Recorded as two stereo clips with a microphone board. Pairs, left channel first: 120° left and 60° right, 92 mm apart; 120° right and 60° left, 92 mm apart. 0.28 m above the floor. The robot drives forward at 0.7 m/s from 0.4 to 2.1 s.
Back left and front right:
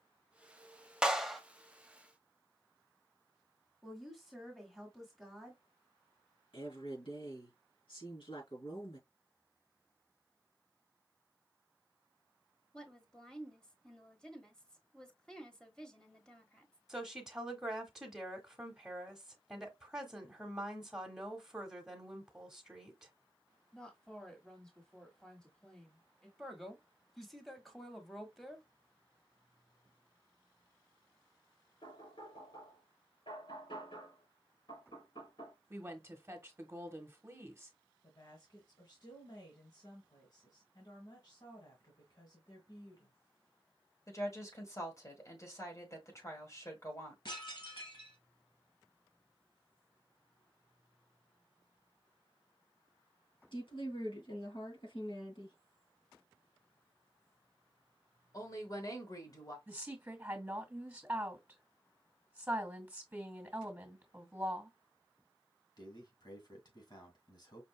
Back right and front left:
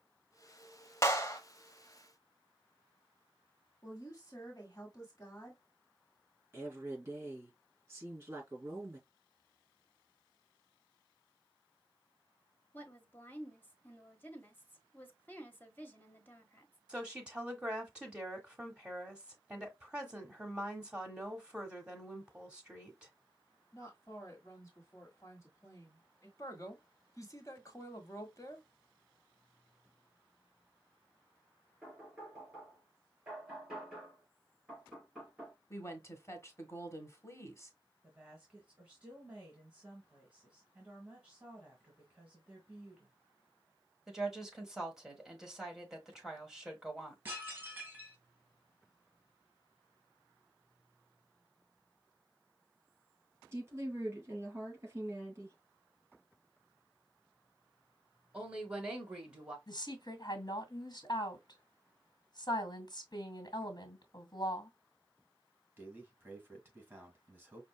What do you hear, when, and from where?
1.0 s a clap: 130° right, 0.8 m; by 1.4 s 150° right, 0.9 m
3.8 s a woman speaking: 150° right, 1.5 m
6.5 s a woman speaking: 125° left, 3.5 m
12.7 s a woman speaking: 165° right, 1.2 m
16.9 s a woman speaking: 10° left, 0.9 m
23.7 s a woman speaking: 160° right, 1.5 m
26.4 s a man speaking: 150° right, 1.3 m
31.8 s knocking: 145° left, 3 m
35.7 s a woman speaking: 90° right, 1.3 m
38.0 s a woman speaking: 130° left, 1.5 m
44.1 s a woman speaking: 140° left, 1.5 m
47.2 s dishes clattering: 120° left, 1.4 m
53.5 s a woman speaking: 115° left, 2.5 m
58.3 s a woman speaking: 135° left, 1.2 m
59.7 s a woman speaking: 130° right, 1.9 m
65.8 s a man speaking: 120° left, 1.8 m